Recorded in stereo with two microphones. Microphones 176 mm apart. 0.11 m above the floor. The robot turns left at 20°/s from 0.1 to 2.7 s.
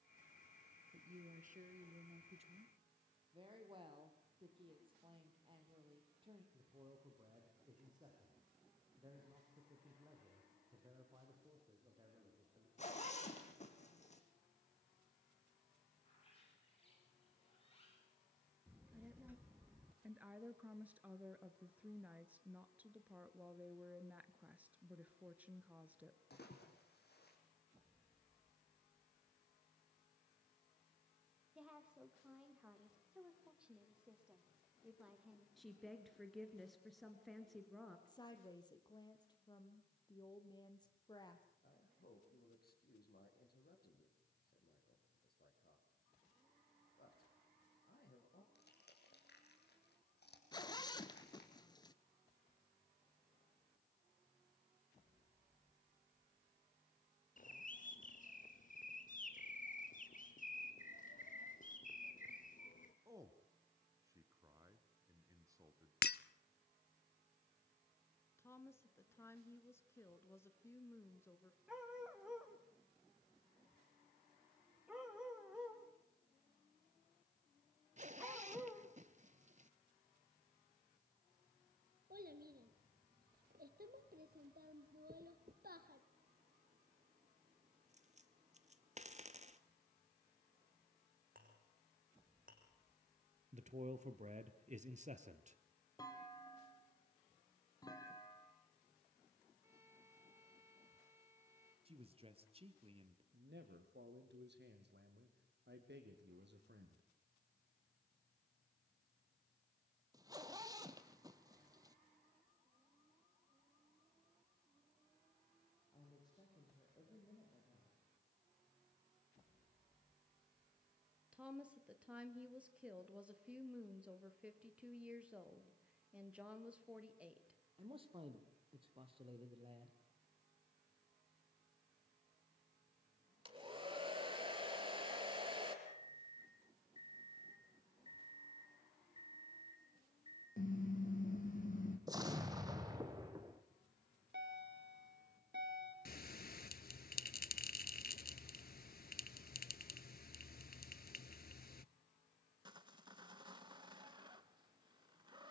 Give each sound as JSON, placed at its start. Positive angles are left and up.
{"t": 0.9, "sound": "a woman speaking", "azimuth_deg": -100, "distance_m": 1.8}
{"t": 3.3, "sound": "a woman speaking", "side_deg": -30, "distance_m": 3.5}
{"t": 6.5, "sound": "a man speaking", "side_deg": -25, "distance_m": 5.5}
{"t": 12.8, "sound": "a zipper", "side_deg": 40, "distance_m": 3.0}
{"t": 16.0, "sound": "a bird", "side_deg": 30, "distance_m": 9.5}
{"t": 18.7, "sound": "a child speaking", "side_deg": -10, "distance_m": 1.1}
{"t": 20.0, "sound": "a woman speaking", "side_deg": -10, "distance_m": 1.3}
{"t": 26.3, "sound": "a splash", "side_deg": 65, "distance_m": 4.5}
{"t": 31.6, "sound": "a woman speaking", "side_deg": -5, "distance_m": 4.0}
{"t": 35.6, "sound": "a woman speaking", "side_deg": 0, "distance_m": 2.0}
{"t": 38.1, "sound": "a woman speaking", "side_deg": 25, "distance_m": 2.5}
{"t": 41.6, "sound": "a man speaking", "side_deg": 60, "distance_m": 4.5}
{"t": 48.5, "sound": "crushing", "side_deg": 65, "distance_m": 4.0}
{"t": 50.5, "sound": "a zipper", "side_deg": 25, "distance_m": 0.9}
{"t": 57.4, "sound": "a bird", "side_deg": 50, "distance_m": 1.9}
{"t": 63.0, "sound": "a man speaking", "side_deg": -20, "distance_m": 1.4}
{"t": 66.0, "sound": "breaking glass", "side_deg": 65, "distance_m": 0.5}
{"t": 68.4, "sound": "a woman speaking", "side_deg": 15, "distance_m": 1.2}
{"t": 71.7, "sound": "a dog barking", "side_deg": -5, "distance_m": 3.5}
{"t": 78.0, "sound": "a zipper", "side_deg": -45, "distance_m": 0.6}
{"t": 82.1, "sound": "a child speaking", "side_deg": -60, "distance_m": 2.0}
{"t": 85.1, "sound": "a dropped coin", "side_deg": -40, "distance_m": 1.2}
{"t": 91.3, "sound": "a clink", "side_deg": -50, "distance_m": 4.5}
{"t": 93.5, "sound": "a man speaking", "side_deg": -40, "distance_m": 1.7}
{"t": 96.0, "sound": "a clunk", "side_deg": 20, "distance_m": 3.0}
{"t": 99.6, "sound": "a violin", "side_deg": -15, "distance_m": 4.5}
{"t": 101.8, "sound": "a man speaking", "side_deg": -30, "distance_m": 2.0}
{"t": 103.3, "sound": "a man speaking", "side_deg": -75, "distance_m": 4.0}
{"t": 110.1, "sound": "a zipper", "side_deg": -20, "distance_m": 1.3}
{"t": 115.9, "sound": "a woman speaking", "side_deg": 25, "distance_m": 6.5}
{"t": 121.3, "sound": "a woman speaking", "side_deg": -5, "distance_m": 2.0}
{"t": 127.8, "sound": "a man speaking", "side_deg": -30, "distance_m": 3.0}
{"t": 133.4, "sound": "a hair dryer", "side_deg": -30, "distance_m": 2.5}
{"t": 135.8, "sound": "an alarm clock", "side_deg": -30, "distance_m": 4.5}
{"t": 140.6, "sound": "a car horn", "side_deg": 50, "distance_m": 3.5}
{"t": 142.1, "sound": "an explosion", "side_deg": -20, "distance_m": 1.8}
{"t": 143.7, "sound": "a bell", "side_deg": -85, "distance_m": 5.0}
{"t": 146.1, "sound": "a bell", "side_deg": 60, "distance_m": 0.6}
{"t": 152.7, "sound": "sawing", "side_deg": -25, "distance_m": 0.7}